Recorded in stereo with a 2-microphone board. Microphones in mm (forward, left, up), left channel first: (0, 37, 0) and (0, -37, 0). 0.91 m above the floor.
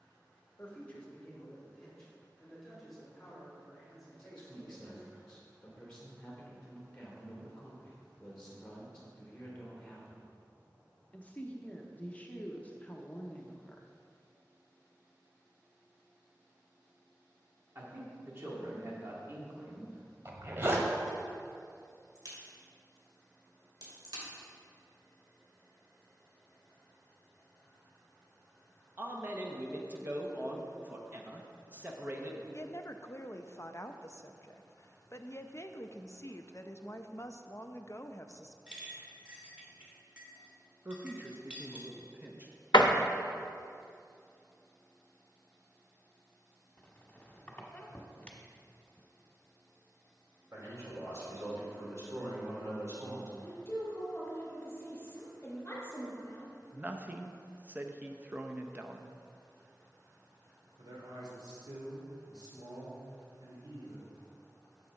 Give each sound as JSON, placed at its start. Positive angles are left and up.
{"t": 0.6, "sound": "a man speaking", "side_deg": 25, "distance_m": 1.8}
{"t": 4.2, "sound": "a man speaking", "side_deg": 10, "distance_m": 3.0}
{"t": 11.1, "sound": "a woman speaking", "side_deg": 20, "distance_m": 0.8}
{"t": 17.8, "sound": "a man speaking", "side_deg": -35, "distance_m": 2.0}
{"t": 20.2, "sound": "a zipper", "side_deg": -35, "distance_m": 1.1}
{"t": 22.1, "sound": "a crack", "side_deg": -65, "distance_m": 2.5}
{"t": 29.0, "sound": "a man speaking", "side_deg": -25, "distance_m": 1.0}
{"t": 32.5, "sound": "a woman speaking", "side_deg": 40, "distance_m": 0.5}
{"t": 38.7, "sound": "a clink", "side_deg": -15, "distance_m": 1.5}
{"t": 40.9, "sound": "a man speaking", "side_deg": -25, "distance_m": 1.0}
{"t": 42.7, "sound": "a door slam", "side_deg": 80, "distance_m": 0.7}
{"t": 46.8, "sound": "a squeak", "side_deg": 20, "distance_m": 1.2}
{"t": 50.5, "sound": "a man speaking", "side_deg": -45, "distance_m": 3.5}
{"t": 53.4, "sound": "a woman speaking", "side_deg": 30, "distance_m": 3.5}
{"t": 56.7, "sound": "a man speaking", "side_deg": -20, "distance_m": 0.6}
{"t": 60.8, "sound": "a man speaking", "side_deg": -75, "distance_m": 2.5}